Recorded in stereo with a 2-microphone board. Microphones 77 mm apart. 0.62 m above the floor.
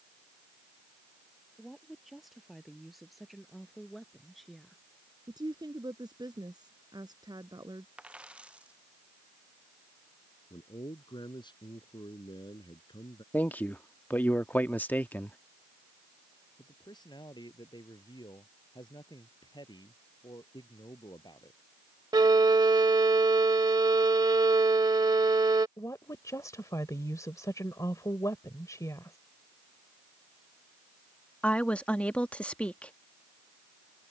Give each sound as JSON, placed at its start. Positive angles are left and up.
{"t": 1.6, "sound": "a woman speaking", "side_deg": -5}
{"t": 5.3, "sound": "a woman speaking", "side_deg": -65}
{"t": 8.0, "sound": "a dropped coin", "side_deg": -15}
{"t": 10.5, "sound": "a man speaking", "side_deg": 85}
{"t": 13.3, "sound": "a man speaking", "side_deg": 25}
{"t": 16.6, "sound": "a man speaking", "side_deg": 70}
{"t": 22.1, "sound": "a violin", "side_deg": -65}
{"t": 25.8, "sound": "a woman speaking", "side_deg": 50}
{"t": 31.4, "sound": "a woman speaking", "side_deg": 15}